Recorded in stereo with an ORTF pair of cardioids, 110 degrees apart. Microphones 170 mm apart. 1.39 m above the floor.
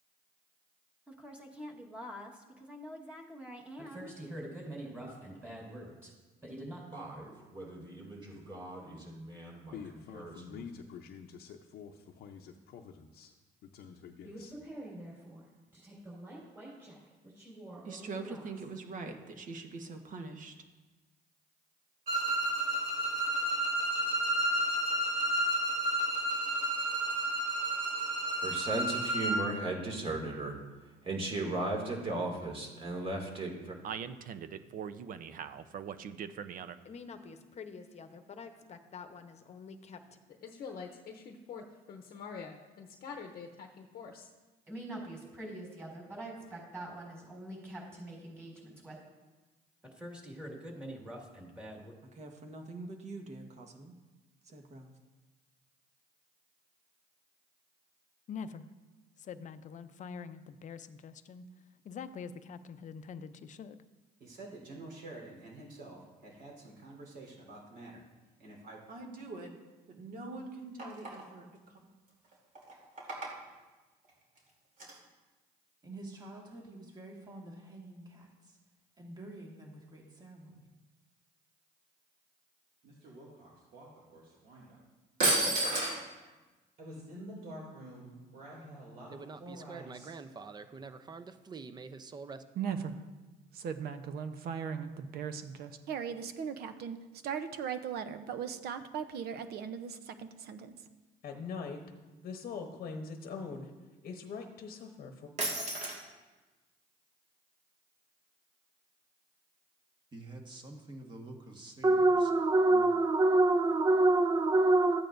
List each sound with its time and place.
1.1 s a woman speaking: 5° right, 1.4 m
3.8 s a man speaking: 15° right, 5 m
6.9 s a man speaking: 25° right, 5 m
9.7 s a man speaking: 65° left, 0.7 m
14.2 s a woman speaking: 15° right, 4 m
17.9 s a woman speaking: 50° right, 1.2 m
22.1 s a violin: 50° right, 3.5 m
28.4 s a man speaking: 35° right, 2.5 m
33.8 s a man speaking: 55° right, 0.6 m
36.9 s a woman speaking: 40° left, 0.9 m
40.3 s a woman speaking: 60° left, 0.8 m
44.7 s a woman speaking: 15° right, 5 m
49.8 s a man speaking: 5° right, 2.0 m
52.0 s a woman speaking: 40° right, 1.4 m
58.3 s a woman speaking: 45° left, 0.5 m
64.2 s a man speaking: 60° right, 4 m
68.9 s a woman speaking: 55° right, 1.9 m
70.8 s a running tap: 50° right, 3 m
75.8 s a woman speaking: 25° right, 1.8 m
82.8 s a man speaking: 60° right, 2 m
85.2 s breaking glass: 65° right, 4.5 m
86.8 s a woman speaking: 60° right, 2.5 m
89.1 s a man speaking: 25° right, 0.6 m
92.5 s a woman speaking: 70° right, 0.8 m
95.9 s a woman speaking: 70° right, 0.7 m
101.2 s a woman speaking: 60° left, 0.9 m
105.4 s breaking glass: 40° right, 1.9 m
110.1 s a man speaking: 25° right, 1.5 m
111.8 s an alarm: 20° right, 0.5 m